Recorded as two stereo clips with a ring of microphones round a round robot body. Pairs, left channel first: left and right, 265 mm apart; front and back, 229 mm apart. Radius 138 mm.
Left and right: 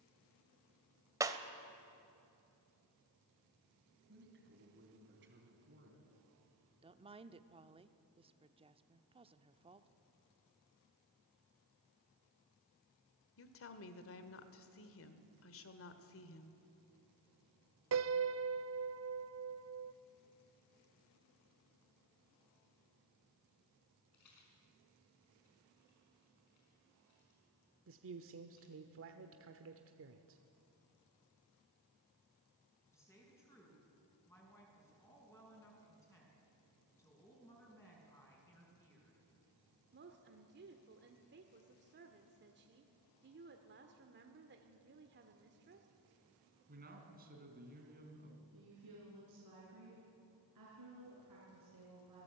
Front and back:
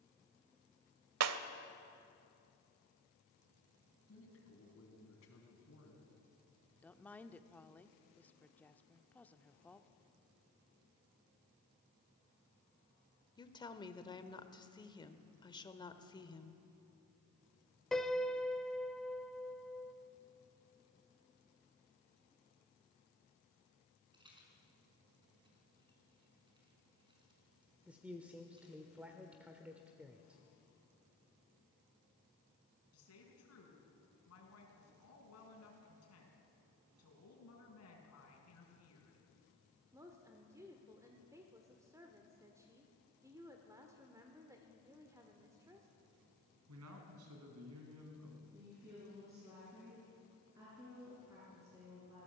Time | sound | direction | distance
1.2 | breaking glass | 170° right | 0.9 m
4.1 | a man speaking | 40° right | 4 m
6.8 | a woman speaking | 70° right | 0.7 m
13.4 | a woman speaking | 70° left | 1.6 m
17.9 | a piano | 90° right | 0.9 m
24.1 | a rattle | 110° left | 5.5 m
27.9 | a man speaking | 95° right | 1.0 m
32.9 | a woman speaking | 10° left | 6 m
39.9 | a woman speaking | 110° right | 1.4 m
46.7 | a man speaking | 145° right | 4 m
48.5 | a woman speaking | 100° right | 5.5 m